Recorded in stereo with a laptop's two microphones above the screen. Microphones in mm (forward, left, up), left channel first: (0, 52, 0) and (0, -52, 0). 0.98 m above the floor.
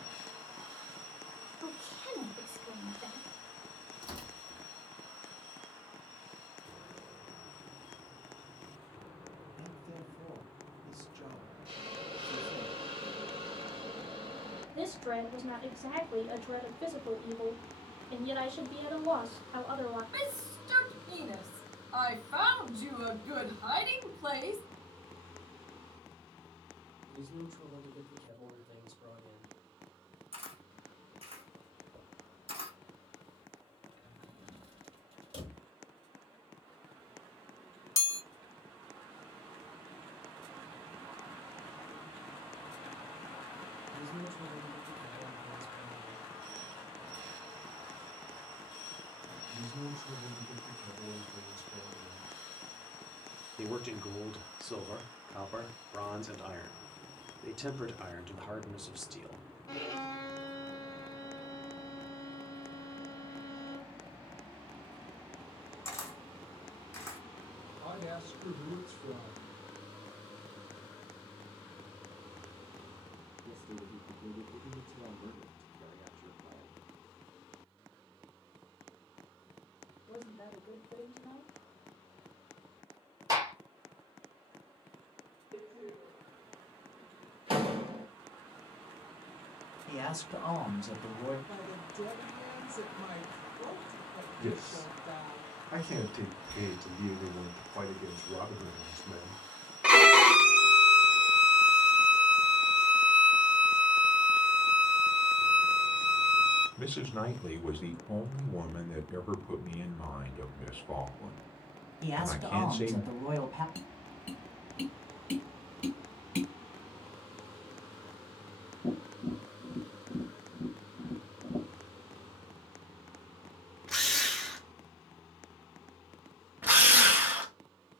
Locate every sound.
1.6 s a woman speaking: 20° left (ahead or behind), 0.8 m
4.0 s tearing paper: 45° right (ahead or behind), 0.8 m
9.6 s a man speaking: 35° right (ahead or behind), 0.9 m
11.7 s a hiss: 50° right (ahead or behind), 1.3 m
14.8 s a woman speaking: 70° right (ahead or behind), 1.6 m
20.1 s a shout: 35° right (ahead or behind), 0.9 m
27.1 s a man speaking: 50° right (ahead or behind), 1.5 m
30.3 s a camera shutter: 75° right (ahead or behind), 1.3 m
31.9 s a drawer: 65° right (ahead or behind), 1.3 m
38.0 s a chime: 30° left (ahead or behind), 0.7 m
43.9 s a man speaking: 70° right (ahead or behind), 1.6 m
49.5 s a man speaking: 25° right (ahead or behind), 1.1 m
53.6 s a man speaking: 5° right (ahead or behind), 0.7 m
59.7 s a violin: 35° left (ahead or behind), 0.5 m
65.8 s a camera shutter: 30° left (ahead or behind), 0.8 m
67.8 s a woman speaking: 65° right (ahead or behind), 1.4 m
73.5 s a man speaking: 60° right (ahead or behind), 1.8 m
80.1 s a woman speaking: 15° left (ahead or behind), 0.7 m
83.3 s a gunshot: 35° right (ahead or behind), 0.9 m
85.5 s a door slam: 60° right (ahead or behind), 0.6 m
89.9 s a man speaking: 35° left (ahead or behind), 0.7 m
91.5 s a woman speaking: 65° right (ahead or behind), 1.5 m
94.4 s a man speaking: 35° right (ahead or behind), 1.0 m
99.8 s a violin: 10° right (ahead or behind), 0.6 m
106.8 s a man speaking: 15° left (ahead or behind), 0.8 m
112.0 s a man speaking: 25° right (ahead or behind), 1.2 m
113.8 s tapping: 15° left (ahead or behind), 1.1 m
118.8 s tapping: 70° left (ahead or behind), 0.5 m
123.9 s a drill: 5° left (ahead or behind), 0.6 m
126.6 s a drill: 20° right (ahead or behind), 0.6 m